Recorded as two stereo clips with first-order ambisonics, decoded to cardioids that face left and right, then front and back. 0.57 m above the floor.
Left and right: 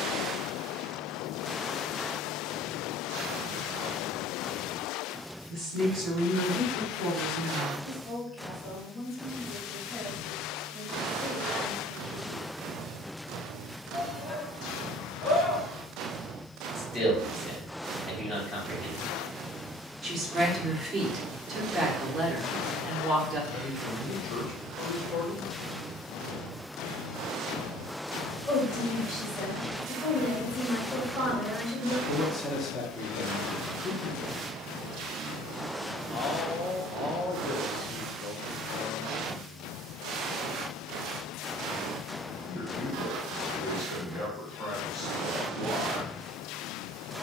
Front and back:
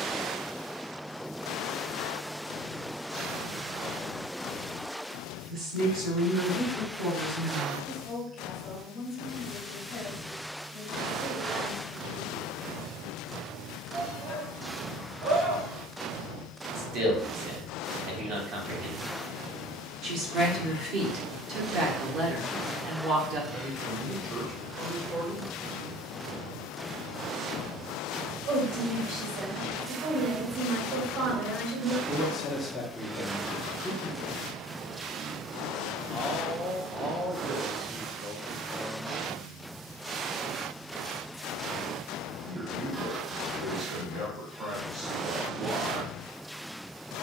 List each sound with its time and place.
5.5 s a woman speaking: 145° right, 1.9 m
7.8 s a woman speaking: 55° left, 1.4 m
13.9 s a shout: 145° left, 1.4 m
16.8 s a man speaking: 175° left, 1.2 m
20.0 s a woman speaking: 150° right, 1.1 m
23.5 s a man speaking: 110° left, 1.3 m
28.4 s a woman speaking: 170° left, 1.7 m
32.1 s a man speaking: 65° left, 0.8 m
36.1 s a man speaking: 95° left, 0.7 m
42.5 s a man speaking: 150° left, 1.5 m